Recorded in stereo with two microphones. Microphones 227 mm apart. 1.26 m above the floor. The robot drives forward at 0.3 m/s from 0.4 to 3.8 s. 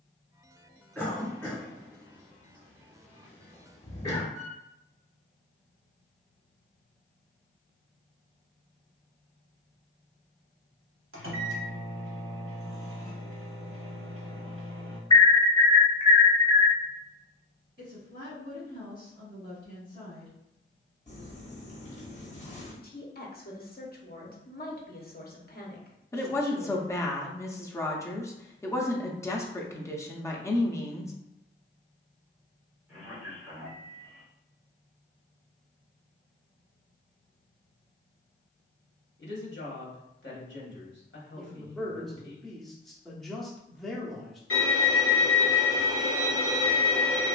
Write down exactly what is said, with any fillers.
It's a flat wooden house on the left-hand side. T X with a search warrant might be a source of panic. But it wasn't so Especially. bad, Missus Rogers. It wasn't a desperate condition by any means. It is a job that engenders a Even healthy the birds and humility. beasts adjust their lives.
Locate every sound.
0.9 s a cough: 5° left (ahead or behind), 1.4 m; by 4.2 s 15° left (ahead or behind), 0.6 m
4.3 s a flute: 25° right (ahead or behind), 1.3 m
11.1 s a microwave: 65° right (ahead or behind), 0.7 m
15.1 s an alarm: 25° left (ahead or behind), 1.1 m
17.8 s a woman speaking: 50° right (ahead or behind), 1.3 m
21.1 s crumpling: 30° left (ahead or behind), 0.9 m
22.8 s a woman speaking: 45° left (ahead or behind), 0.7 m
26.1 s a woman speaking: 15° left (ahead or behind), 0.5 m
32.9 s a man speaking: 10° right (ahead or behind), 1.3 m
39.2 s a woman speaking: 55° left (ahead or behind), 1.2 m
41.4 s a man speaking: centre (ahead or behind), 0.6 m
44.5 s a violin: 65° left (ahead or behind), 1.1 m